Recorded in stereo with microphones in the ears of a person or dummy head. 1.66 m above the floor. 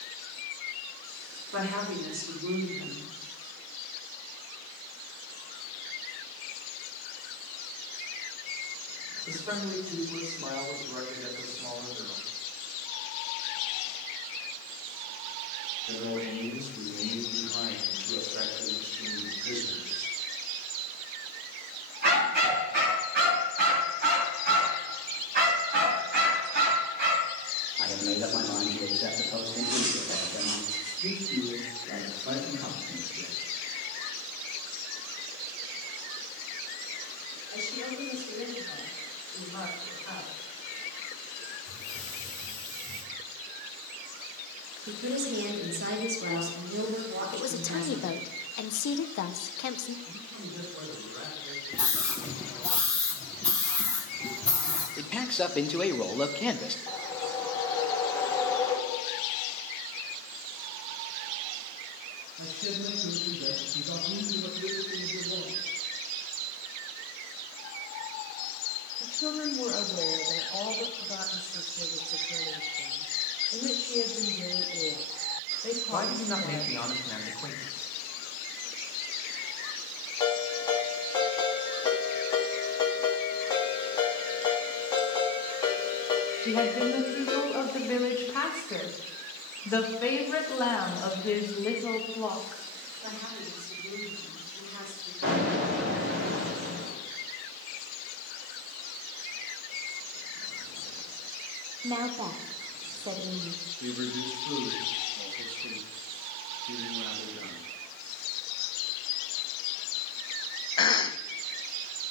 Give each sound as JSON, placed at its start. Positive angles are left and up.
{"t": 1.5, "sound": "a woman speaking", "side_deg": -75, "distance_m": 5.0}
{"t": 9.3, "sound": "a man speaking", "side_deg": -30, "distance_m": 4.0}
{"t": 15.8, "sound": "a man speaking", "side_deg": -80, "distance_m": 3.5}
{"t": 22.0, "sound": "a dog barking", "side_deg": -55, "distance_m": 4.5}
{"t": 27.8, "sound": "a man speaking", "side_deg": 20, "distance_m": 2.5}
{"t": 29.6, "sound": "cutlery clinking", "side_deg": -45, "distance_m": 5.0}
{"t": 31.0, "sound": "a man speaking", "side_deg": -40, "distance_m": 4.5}
{"t": 37.5, "sound": "a woman speaking", "side_deg": -85, "distance_m": 5.0}
{"t": 41.7, "sound": "a hiss", "side_deg": 35, "distance_m": 3.0}
{"t": 44.9, "sound": "a woman speaking", "side_deg": -60, "distance_m": 1.5}
{"t": 47.3, "sound": "a woman speaking", "side_deg": 55, "distance_m": 0.8}
{"t": 50.0, "sound": "a man speaking", "side_deg": -50, "distance_m": 5.5}
{"t": 51.7, "sound": "a scream", "side_deg": 10, "distance_m": 0.8}
{"t": 55.0, "sound": "a man speaking", "side_deg": 5, "distance_m": 0.6}
{"t": 56.9, "sound": "a whoosh", "side_deg": 15, "distance_m": 1.3}
{"t": 62.4, "sound": "a man speaking", "side_deg": -80, "distance_m": 1.5}
{"t": 69.0, "sound": "a woman speaking", "side_deg": 25, "distance_m": 1.3}
{"t": 75.9, "sound": "a man speaking", "side_deg": 10, "distance_m": 1.4}
{"t": 80.2, "sound": "a ringtone", "side_deg": 20, "distance_m": 2.5}
{"t": 86.4, "sound": "a woman speaking", "side_deg": 10, "distance_m": 2.0}
{"t": 93.0, "sound": "a woman speaking", "side_deg": -35, "distance_m": 4.5}
{"t": 95.2, "sound": "an explosion", "side_deg": -65, "distance_m": 4.5}
{"t": 101.8, "sound": "a woman speaking", "side_deg": -30, "distance_m": 0.9}
{"t": 103.8, "sound": "a man speaking", "side_deg": -70, "distance_m": 1.8}
{"t": 110.8, "sound": "a cough", "side_deg": 20, "distance_m": 0.6}